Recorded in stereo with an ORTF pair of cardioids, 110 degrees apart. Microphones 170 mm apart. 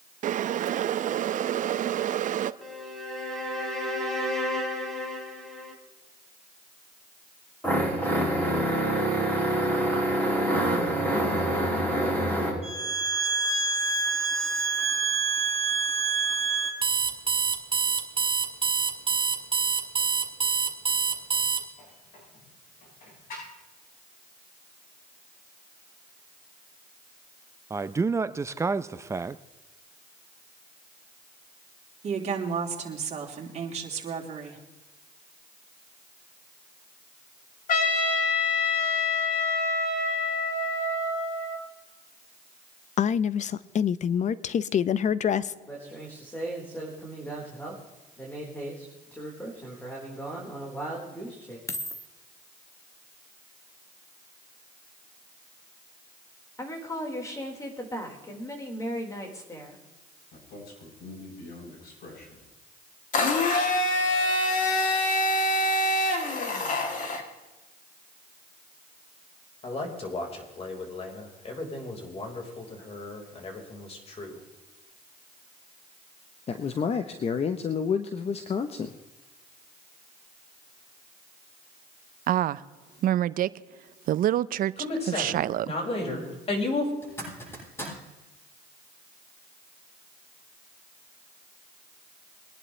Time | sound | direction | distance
0.2 | boiling | 50° right | 0.6 m
2.6 | a violin | straight ahead | 3 m
7.6 | a drill | 10° left | 8.5 m
12.6 | a violin | 40° right | 3.5 m
16.8 | an alarm clock | 30° right | 1.9 m
21.8 | a squeak | 60° left | 9 m
27.7 | a man speaking | 15° right | 0.5 m
32.0 | a woman speaking | 40° right | 3.5 m
37.7 | a trumpet | 55° left | 4 m
43.0 | a woman speaking | 45° left | 0.8 m
45.7 | a man speaking | 10° left | 4.5 m
51.7 | a dropped coin | 20° left | 1.2 m
56.6 | a woman speaking | 20° left | 4.5 m
60.3 | a man speaking | 70° left | 9 m
63.1 | a blender | 55° left | 3 m
69.6 | a man speaking | 35° left | 4.5 m
76.5 | a man speaking | 40° left | 1.0 m
82.3 | a woman speaking | 60° right | 0.6 m
84.8 | a woman speaking | 40° left | 6 m
87.0 | a zipper | 15° left | 9 m